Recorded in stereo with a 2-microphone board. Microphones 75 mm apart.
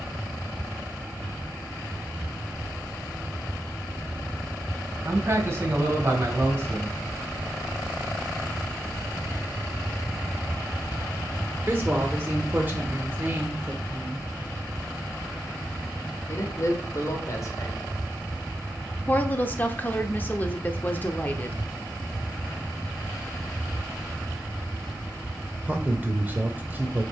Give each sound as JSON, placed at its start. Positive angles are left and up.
{"t": 5.0, "sound": "a man speaking", "side_deg": -35, "distance_m": 2.5}
{"t": 11.7, "sound": "a woman speaking", "side_deg": -25, "distance_m": 1.3}
{"t": 16.3, "sound": "a man speaking", "side_deg": 45, "distance_m": 1.7}
{"t": 19.1, "sound": "a woman speaking", "side_deg": 25, "distance_m": 0.8}
{"t": 25.7, "sound": "a man speaking", "side_deg": -25, "distance_m": 1.2}